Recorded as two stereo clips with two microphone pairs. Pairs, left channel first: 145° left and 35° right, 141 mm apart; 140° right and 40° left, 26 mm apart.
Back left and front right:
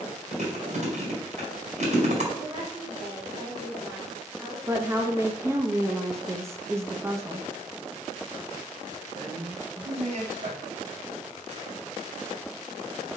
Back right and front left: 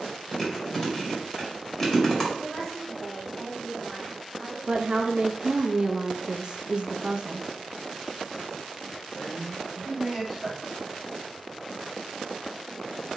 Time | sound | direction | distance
0.3 | chewing | 65° right | 2 m
2.3 | a woman speaking | 100° right | 2.5 m
4.7 | a woman speaking | 25° left | 0.6 m
9.1 | a man speaking | 60° right | 1.3 m